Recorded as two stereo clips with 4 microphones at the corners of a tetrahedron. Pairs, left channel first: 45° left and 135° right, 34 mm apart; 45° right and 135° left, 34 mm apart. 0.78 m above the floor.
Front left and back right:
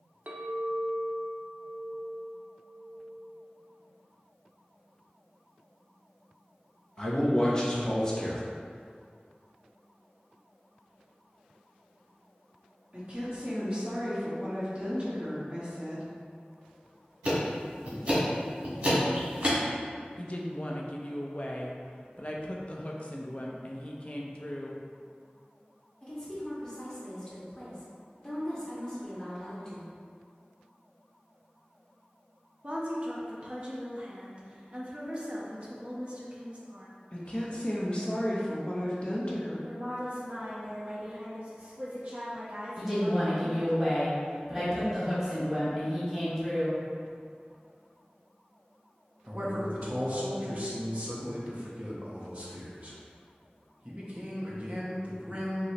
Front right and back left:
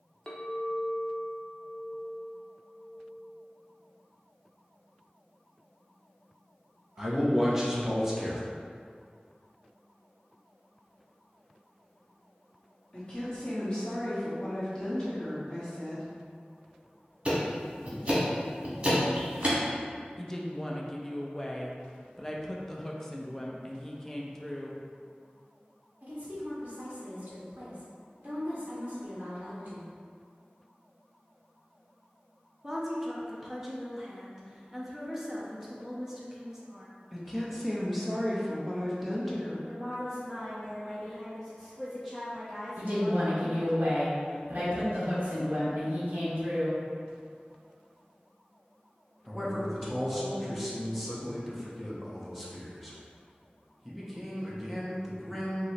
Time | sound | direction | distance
0.3 | a clink | 110° right | 0.6 m
7.0 | a man speaking | 75° left | 0.8 m
12.9 | a woman speaking | 100° right | 1.6 m
17.2 | ticking | straight behind | 1.5 m
20.2 | a woman speaking | 20° left | 0.5 m
26.0 | a woman speaking | 110° left | 1.9 m
32.6 | a woman speaking | 155° right | 0.8 m
37.1 | a woman speaking | 45° left | 0.9 m
39.6 | a woman speaking | 140° right | 0.7 m
42.8 | a woman speaking | 150° left | 1.7 m
49.3 | a man speaking | 145° right | 1.0 m